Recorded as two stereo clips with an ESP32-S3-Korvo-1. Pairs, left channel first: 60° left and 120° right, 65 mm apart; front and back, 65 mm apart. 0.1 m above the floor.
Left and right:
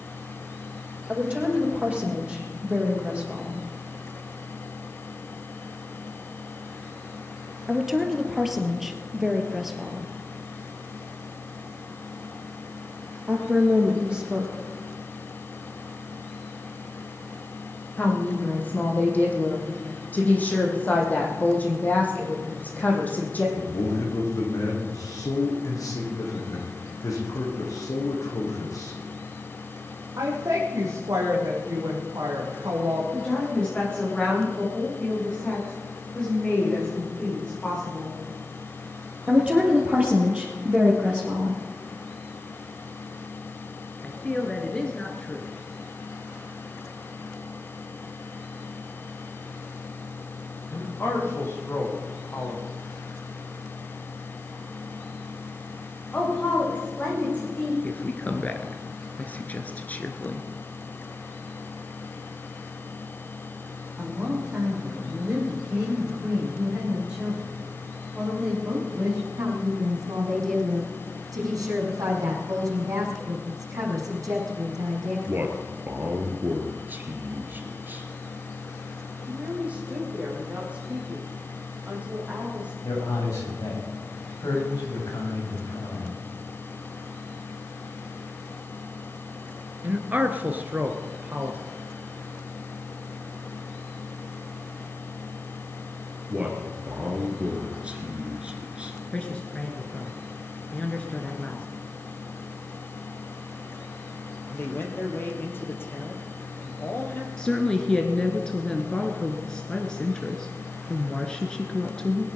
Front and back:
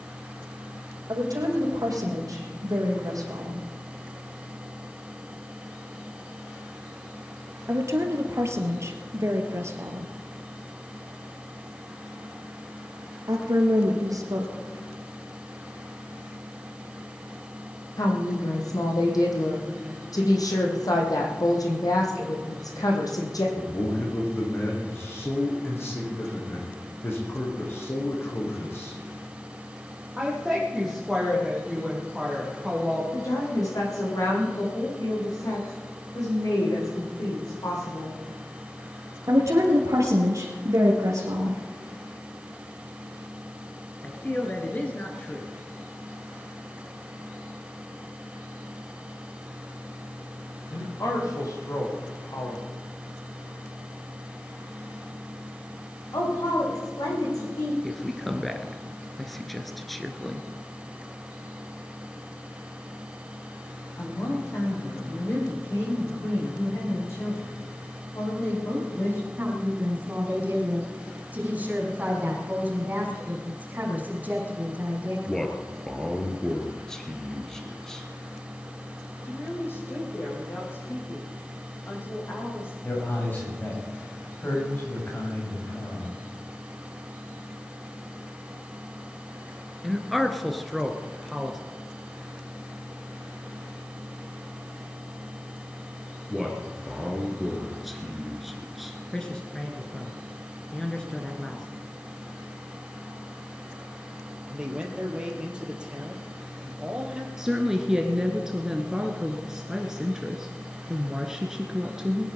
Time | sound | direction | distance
1.1 | a woman speaking | 170° left | 5 m
7.7 | a woman speaking | 155° left | 1.9 m
13.3 | a woman speaking | 170° left | 4.5 m
18.0 | a woman speaking | 5° right | 3.5 m
23.6 | a man speaking | 45° left | 4.5 m
30.2 | a woman speaking | 95° right | 4 m
33.1 | a woman speaking | 15° right | 8 m
39.3 | a woman speaking | 170° left | 3 m
44.0 | a man speaking | 10° left | 1.6 m
50.7 | a man speaking | 15° left | 4.5 m
56.1 | a woman speaking | 5° right | 7 m
57.8 | a woman speaking | 85° left | 1.5 m
64.0 | a woman speaking | 45° right | 6 m
69.4 | a woman speaking | 120° right | 5.5 m
75.3 | a man speaking | 80° right | 1.5 m
79.2 | a woman speaking | 55° right | 5 m
82.8 | a man speaking | 55° left | 7 m
89.8 | a man speaking | 90° right | 1.2 m
96.3 | a man speaking | 95° right | 1.7 m
99.1 | a man speaking | 50° left | 1.5 m
104.5 | a man speaking | 105° left | 2.5 m
107.4 | a woman speaking | 110° left | 1.3 m